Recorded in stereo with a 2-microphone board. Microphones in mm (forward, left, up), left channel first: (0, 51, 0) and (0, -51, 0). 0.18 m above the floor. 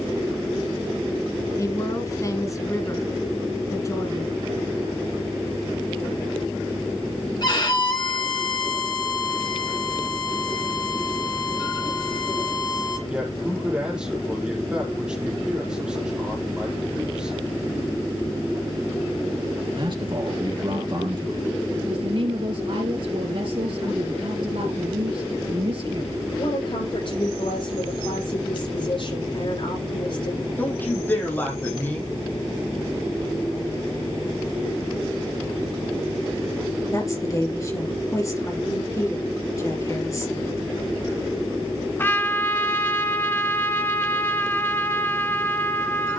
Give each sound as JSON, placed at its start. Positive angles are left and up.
{"t": 1.6, "sound": "a woman speaking", "side_deg": 30, "distance_m": 2.5}
{"t": 7.4, "sound": "a violin", "side_deg": 45, "distance_m": 2.0}
{"t": 13.1, "sound": "a man speaking", "side_deg": -10, "distance_m": 6.0}
{"t": 19.7, "sound": "a man speaking", "side_deg": -50, "distance_m": 3.5}
{"t": 21.7, "sound": "a woman speaking", "side_deg": -50, "distance_m": 3.0}
{"t": 26.4, "sound": "a woman speaking", "side_deg": 55, "distance_m": 8.5}
{"t": 30.6, "sound": "a man speaking", "side_deg": 20, "distance_m": 6.0}
{"t": 36.9, "sound": "a woman speaking", "side_deg": 30, "distance_m": 4.0}
{"t": 42.0, "sound": "a trumpet", "side_deg": 20, "distance_m": 1.3}